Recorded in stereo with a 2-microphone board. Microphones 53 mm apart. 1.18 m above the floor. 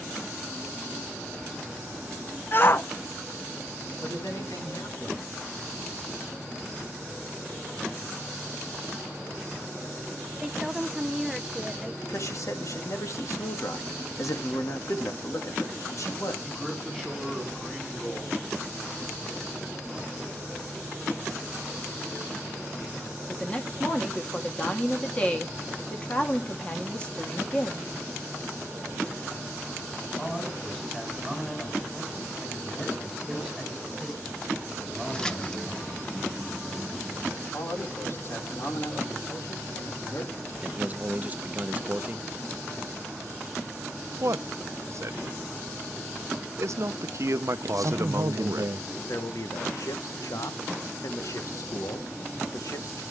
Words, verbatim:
They seldom come near her to it. Because she said we should never see snow dry, as if we were not good enough to look at her. She what? Grip the shoulder of green gold. But the next morning, before the dawning of the day, the traveling companion was stirring again. What? Said he. Is not the key of my closet among the rest? There will be the ship's shop and the ship's school, the ship's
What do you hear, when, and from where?
2.5 s a shout: 40° left (ahead or behind), 0.9 m
4.0 s a woman speaking: 80° left, 7.5 m
10.4 s a woman speaking: 5° right (ahead or behind), 0.7 m
12.0 s a man speaking: 65° left (ahead or behind), 2.5 m
16.4 s a man speaking: 15° left (ahead or behind), 9.5 m
23.3 s a woman speaking: 25° left (ahead or behind), 2.5 m
30.1 s a man speaking: 5° left (ahead or behind), 10 m
35.1 s a splash: 10° left (ahead or behind), 0.9 m
37.5 s a man speaking: 45° left (ahead or behind), 4 m
40.6 s a man speaking: 30° right (ahead or behind), 1.0 m
44.2 s a man speaking: 55° right (ahead or behind), 0.7 m
47.6 s a man speaking: 85° right, 0.6 m
49.1 s a man speaking: 70° left (ahead or behind), 1.1 m